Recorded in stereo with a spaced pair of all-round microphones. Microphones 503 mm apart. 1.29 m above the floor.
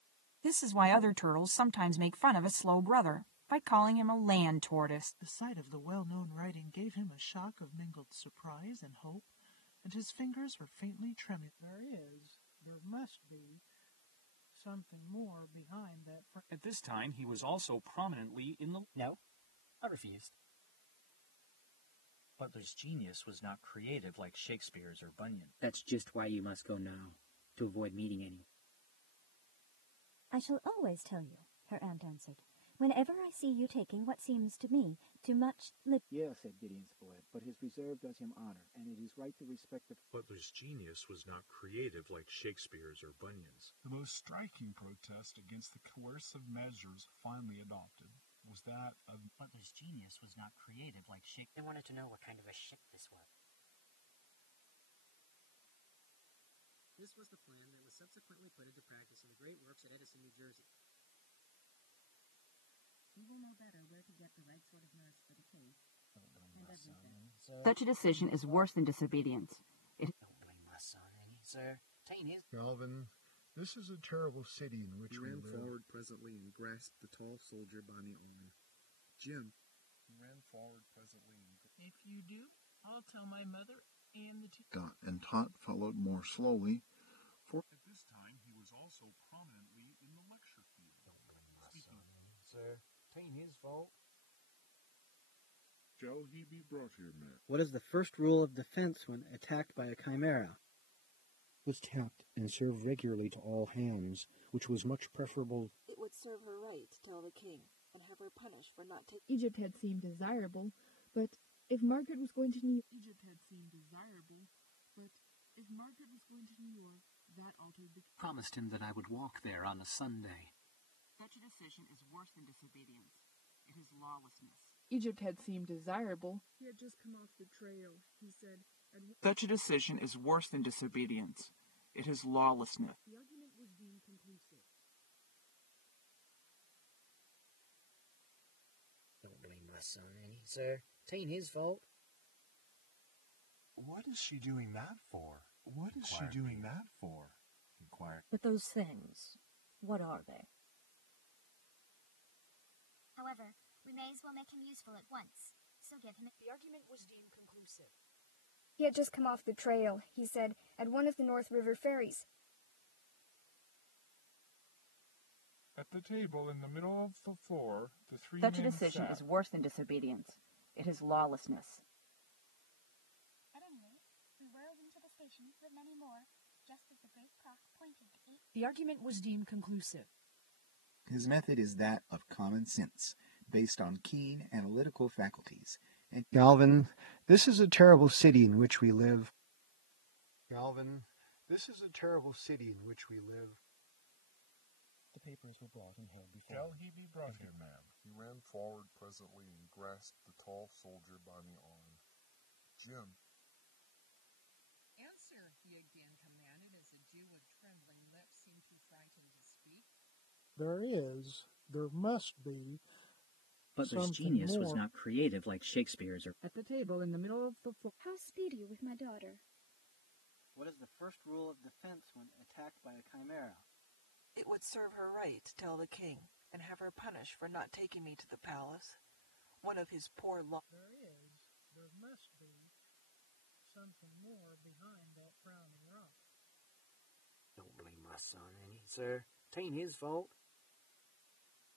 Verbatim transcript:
This is why other turtles sometimes make fun of a slow brother, by calling him a land tortoise. The sight of the well-known writing gave him a shock of mingled surprise and hope, and his fingers were faintly trembling. There is, there must be, something more behind that. At this time, he was also prominently in the... No, I refused. Butler's genius was not creative like Shakespeare's or Bunyan. That's just why you must go now, to avoid meeting any. I shall always tell you, her aunt answered, whenever I see you taking what seems to me too much lip... Yes, said Gideon's poet, but his reserve does him honor, and it is right to respect the... Butler's genius was not creative like Shakespeare's or Bunyan's. The most striking protest against the coercive measures finally adopted was that of... Butler's genius was not creative like Shakespeare. They wanted to know what kind of a ship this was. This was the plan that was subsequently put into practice in the great works at Edison, New Jersey. He will know better where to get the right sort of nurse for the case, and everything. Such a decision is worse than disobedience. It Don't blame my son any, sir. Tain't his... Galvin, this is a terrible city in which we live. He ran forward presently and grasped the tall soldier by the arm. Jim. He ran forward presently and... If you do, I'll tell my mother and the... Dot and Tot followed more slowly. For at this time, he was also prominently in the lecture field. Don't blame my Speaking son any, sir. Tain't his fault. Shall he be brought here, Matt? What is the first rule of defense when attacked by a chimera? Was tapped and served regularly to all hands, which was much preferable. It would serve her right to tell the king, and have her punished for not taking... Egypt had seemed desirable, but if Margaret was going to New York... Egypt had seemed desirable, but if Margaret was going to New York, that altered the... Promised him that I would walk there on a Sunday. Such a decision is worse than disobedience. It is lawlessness. Egypt had seemed desirable. He had just come off the trail, he said. And Such a decision is worse than disobedience. It is lawlessness. The argument was deemed conclusive. Don't blame my son any, sir. Tain't his fault. What is she doing that for? What is Inquired she doing me. that for? Inquired. But those things, what are they? However, we may as well make him useful at once, so give him... The argument was deemed conclusive. He had just come off the trail, he said, at one of the North River ferries. At the table in the middle of the floor, the three Such men a decision sat. is worse than disobedience. It is lawlessness. At any rate, we whirled into the station with many more, just as the great clock pointed to eight... The argument was deemed conclusive. His method is that of common sense, based on keen analytical faculties. And Galvin, this is a terrible city in which we live. Galvin, this is a terrible city in which we live. The papers were brought and held before him. Shall he be brought here, ma'am? He ran forward presently and grasped the tall soldier by the arm. Jim. Answer, he again commanded, as the Jew with trembling lips seemed too frightened to speak. There is, there must be, Butler's genius more. was not creative like Shakespeare's or... At the table in the middle of the floor. How speed you with my daughter? What is the first rule of defense when attacked by a chimera? It would serve her right to tell the king, and have her punished for not taking me to the palace. One of his poor law... There is, there must be, something more behind that frowning rock. Don't blame my son any, sir. Tain't his fault.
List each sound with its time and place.
0.4 s a woman speaking: 45° right (ahead or behind)
5.2 s a woman speaking: 40° left (ahead or behind)
11.6 s a man speaking: 45° left (ahead or behind)
16.5 s a man speaking: 50° right (ahead or behind)
18.9 s a man speaking: 75° right (ahead or behind)
22.4 s a man speaking: 70° left (ahead or behind)
25.6 s a man speaking: 25° left (ahead or behind)
30.3 s a woman speaking: 55° right (ahead or behind)
36.1 s a man speaking: centre (ahead or behind)
40.1 s a man speaking: 25° right (ahead or behind)
43.8 s a man speaking: 40° right (ahead or behind)
49.4 s a man speaking: 40° left (ahead or behind)
51.6 s a man speaking: 75° right (ahead or behind)
57.0 s a man speaking: 30° right (ahead or behind)
63.2 s a woman speaking: 25° left (ahead or behind)
66.2 s a man speaking: 10° left (ahead or behind)
67.7 s a woman speaking: 40° left (ahead or behind)
70.2 s a man speaking: 70° right (ahead or behind)
72.5 s a man speaking: 30° right (ahead or behind)
75.1 s a man speaking: 20° right (ahead or behind)
80.1 s a man speaking: 20° right (ahead or behind)
81.8 s a woman speaking: 30° left (ahead or behind)
84.7 s a man speaking: 35° left (ahead or behind)
87.7 s a man speaking: 30° right (ahead or behind)
91.1 s a man speaking: 85° left
96.0 s a man speaking: 25° left (ahead or behind)
97.5 s a man speaking: 20° left (ahead or behind)
101.7 s a man speaking: 15° right (ahead or behind)
105.9 s a woman speaking: 10° right (ahead or behind)
109.3 s a woman speaking: 25° left (ahead or behind)
112.9 s a woman speaking: 25° right (ahead or behind)
118.2 s a man speaking: 45° left (ahead or behind)
121.2 s a woman speaking: 40° left (ahead or behind)
124.9 s a woman speaking: centre (ahead or behind)
126.6 s a woman speaking: 25° right (ahead or behind)
129.2 s a woman speaking: 40° left (ahead or behind)
133.1 s a woman speaking: centre (ahead or behind)
139.2 s a man speaking: 20° right (ahead or behind)
143.8 s a man speaking: 80° right
145.7 s a man speaking: 60° right (ahead or behind)
148.3 s a woman speaking: 85° right
153.2 s a woman speaking: 90° right
156.4 s a woman speaking: 75° right (ahead or behind)
158.8 s a woman speaking: 70° left (ahead or behind)
165.8 s a man speaking: 75° left (ahead or behind)
168.4 s a woman speaking: 80° right
173.5 s a woman speaking: 50° right (ahead or behind)
178.6 s a woman speaking: 55° right (ahead or behind)
181.1 s a man speaking: 50° right (ahead or behind)
186.3 s a man speaking: 55° right (ahead or behind)
190.5 s a man speaking: 70° right (ahead or behind)
195.1 s a man speaking: 15° left (ahead or behind)
196.5 s a man speaking: 80° right
198.0 s a man speaking: 5° left (ahead or behind)
205.0 s a woman speaking: 55° right (ahead or behind)
210.6 s a man speaking: 10° left (ahead or behind)
213.8 s a man speaking: 25° left (ahead or behind)
216.4 s a man speaking: 25° right (ahead or behind)
218.0 s a woman speaking: 20° right (ahead or behind)
220.6 s a man speaking: 60° left (ahead or behind)
224.4 s a woman speaking: 70° right (ahead or behind)
230.7 s a man speaking: 80° right
237.6 s a man speaking: 5° left (ahead or behind)